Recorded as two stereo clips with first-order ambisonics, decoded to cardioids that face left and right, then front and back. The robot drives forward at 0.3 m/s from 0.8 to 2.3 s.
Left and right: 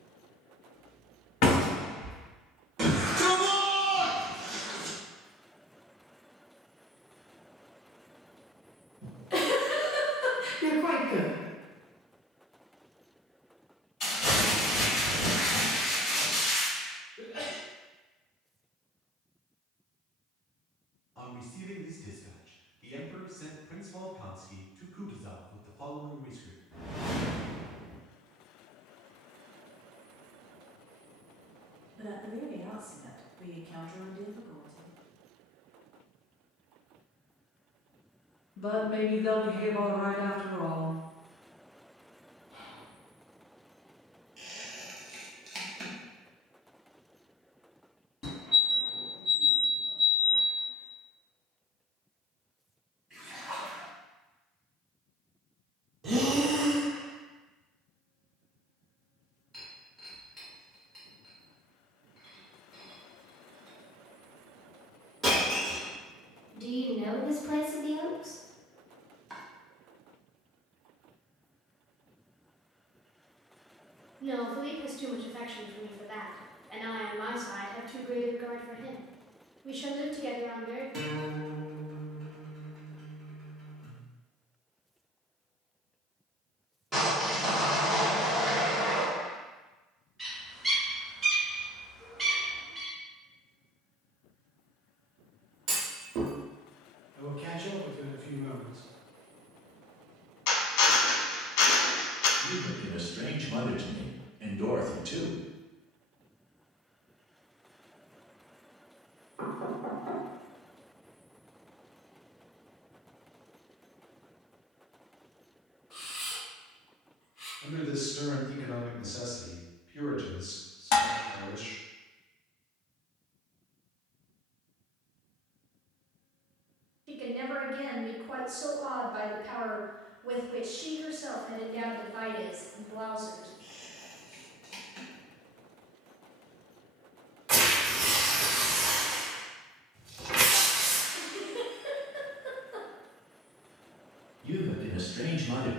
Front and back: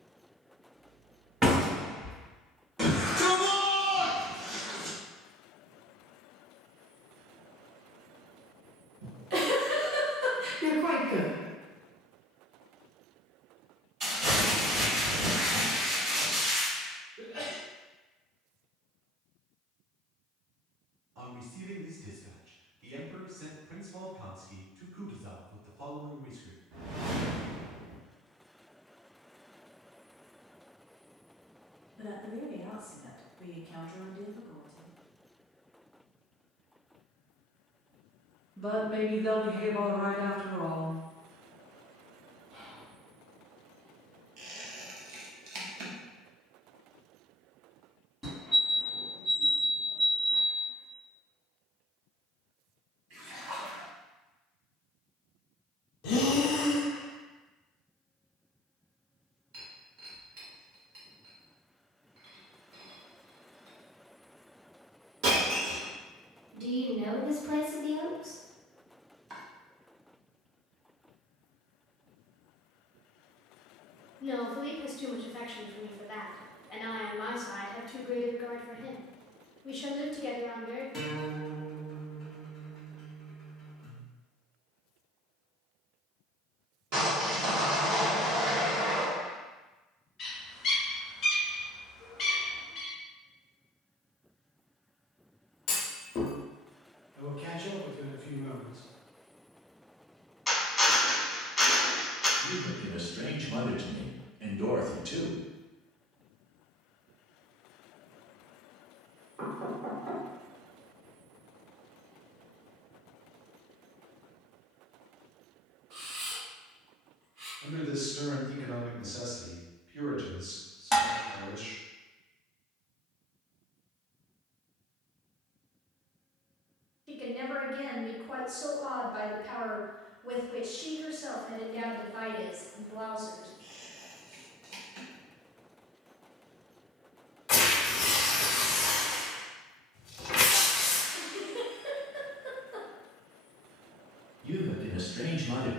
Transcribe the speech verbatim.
You're quite good. On receiving this dispatch, the Emperor sent Prince Volkonsky to Kutuzov with the following rescript. But at the very outset, we encounter a difficulty. But maybe they'll behave all right after all. Do you know this place of the Oaks? No, Philippe has too much affection for me for that, and I, on my side, have too great a regard for him. We shall live together on very... I will catch up with you in a few moments. You have been a strange mother to me, and Dorothy too. Under this stern economic necessity, Puritans, Irish, she could never again be quite so awed by the power with which she herself had endowed the Vidas and Blousers. You have been a strange mother.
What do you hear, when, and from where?
1.4 s a door slam: 110° left, 1.4 m; by 2.1 s 115° left, 1.5 m
2.8 s a shout: 100° right, 1.0 m
9.0 s a giggle: 165° left, 1.0 m
14.0 s crumpling: 145° left, 1.8 m
17.2 s a sneeze: 175° left, 1.6 m
21.1 s a man speaking: 175° right, 1.9 m
26.7 s a whoosh: 175° right, 0.7 m
32.0 s a woman speaking: 85° right, 1.1 m
38.6 s a woman speaking: 105° left, 1.0 m
42.5 s whispering: straight behind, 1.7 m
44.4 s a squeak: 160° right, 0.5 m
48.2 s a fire alarm: 110° left, 1.8 m
53.1 s a splash: 170° right, 1.3 m
56.0 s breathing: 20° right, 0.6 m
59.5 s breaking glass: 165° right, 1.0 m
66.5 s a woman speaking: 155° left, 1.3 m
69.3 s chopping: 165° right, 0.5 m
74.2 s a woman speaking: 15° right, 0.6 m
80.9 s a guitar: 125° right, 0.8 m
86.9 s sawing: 170° right, 1.0 m
90.2 s a bird: 10° right, 1.0 m
95.7 s a clunk: 45° right, 0.6 m
97.2 s a man speaking: 110° right, 1.1 m
100.5 s a drill: 90° left, 0.5 m
102.4 s a man speaking: 135° right, 0.9 m
109.4 s knocking: 125° right, 1.3 m
115.9 s a camera shutter: 160° left, 1.2 m
117.6 s a man speaking: 145° left, 1.2 m
120.9 s dishes clattering: 95° left, 0.5 m
127.1 s a woman speaking: 105° right, 1.0 m
133.6 s a squeak: 165° left, 1.0 m
137.5 s tearing paper: 45° right, 0.8 m
141.1 s a giggle: 160° left, 1.1 m
144.4 s a man speaking: 125° right, 1.6 m